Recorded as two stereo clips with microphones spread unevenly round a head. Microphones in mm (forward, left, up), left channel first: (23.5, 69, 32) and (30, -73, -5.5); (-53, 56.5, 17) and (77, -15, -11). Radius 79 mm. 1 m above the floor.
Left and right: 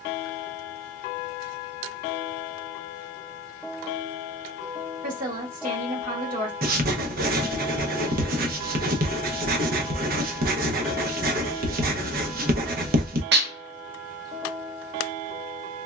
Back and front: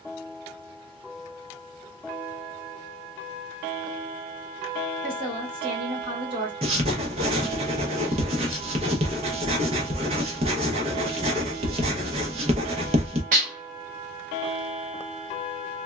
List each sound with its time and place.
5.0 s a woman speaking: 85° right, 1.8 m
6.6 s writing: 80° right, 0.7 m
13.3 s dishes clattering: 80° right, 0.6 m